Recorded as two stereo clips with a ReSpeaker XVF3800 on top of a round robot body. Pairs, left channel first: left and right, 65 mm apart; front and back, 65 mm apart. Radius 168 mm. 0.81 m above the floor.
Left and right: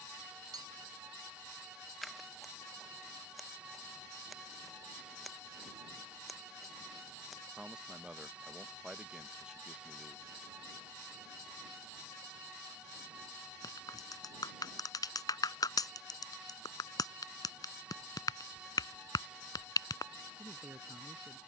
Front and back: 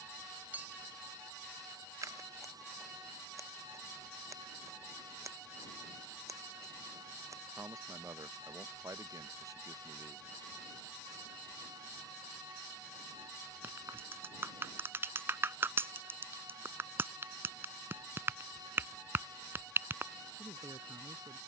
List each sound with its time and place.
0.5 s a clink: 115° right
2.0 s scissors: straight behind
7.6 s a man speaking: 170° right
13.6 s a crack: 120° left
20.4 s a man speaking: 150° right